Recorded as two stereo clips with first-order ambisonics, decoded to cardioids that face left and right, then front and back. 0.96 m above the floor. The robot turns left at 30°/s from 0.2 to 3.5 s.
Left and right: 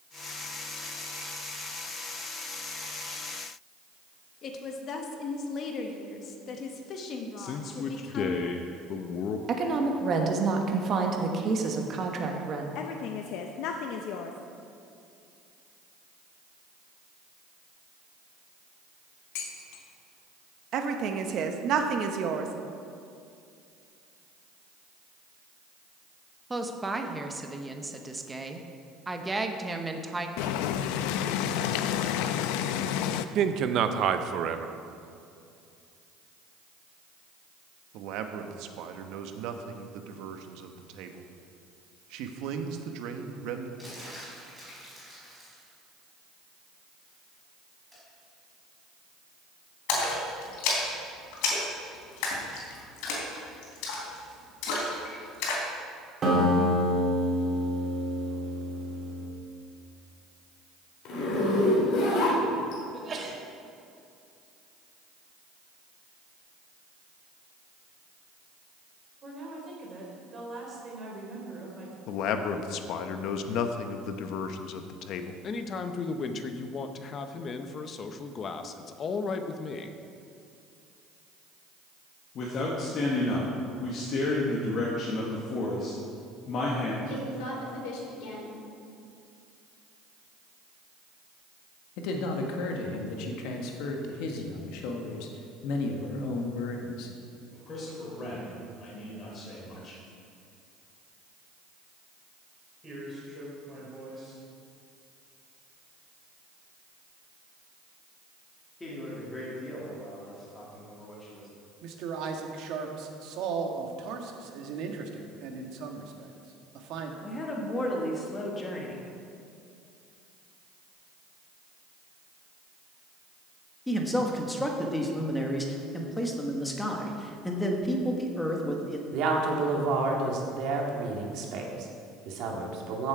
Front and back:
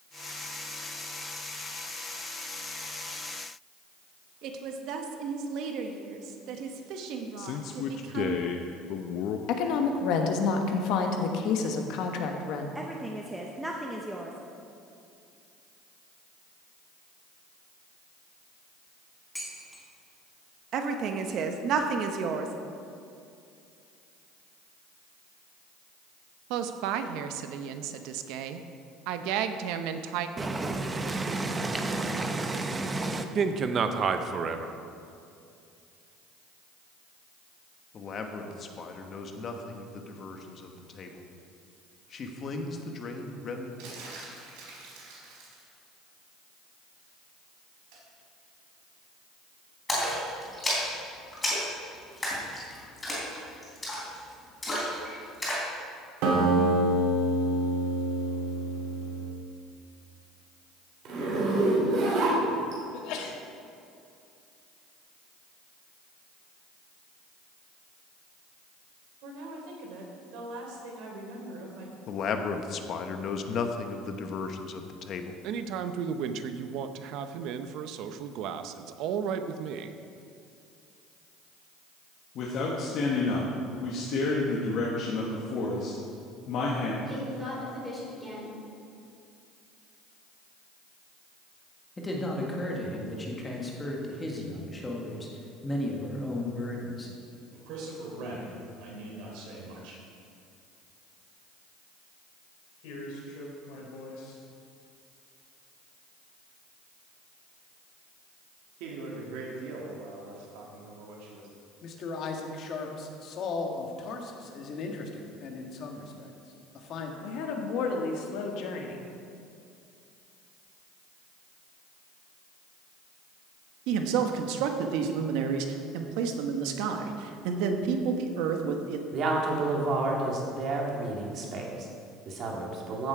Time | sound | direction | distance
4.4 | a woman speaking | 145° left | 1.1 m
7.4 | a man speaking | 40° left | 0.6 m
9.5 | a woman speaking | 30° right | 1.2 m
12.8 | a woman speaking | 95° left | 0.7 m
19.4 | dishes clattering | 90° left | 1.6 m
20.7 | a woman speaking | 135° right | 1.0 m
26.5 | a woman speaking | 170° right | 0.7 m
30.4 | boiling | 105° left | 0.5 m
33.4 | a man speaking | 125° right | 0.6 m
37.9 | a man speaking | 60° right | 1.0 m
43.8 | crumpling | 175° left | 4.5 m
49.9 | a splash | 80° left | 3.5 m
56.2 | a guitar | 160° right | 3 m
61.0 | a zipper | 130° left | 3 m
62.9 | a sneeze | 25° right | 1.6 m
69.2 | a woman speaking | 160° right | 3 m
72.1 | a man speaking | 55° left | 0.8 m
75.4 | a man speaking | 150° left | 0.7 m
82.3 | a man speaking | 40° left | 1.4 m
87.0 | a woman speaking | 95° left | 4 m
92.0 | a man speaking | 75° left | 1.5 m
97.5 | a man speaking | 155° left | 3.5 m
102.8 | a man speaking | 15° right | 4 m
108.8 | a man speaking | 170° left | 2 m
111.8 | a man speaking | 50° right | 1.4 m
117.2 | a woman speaking | 20° left | 1.6 m
123.9 | a man speaking | 175° left | 1.2 m
129.1 | a woman speaking | 125° right | 2 m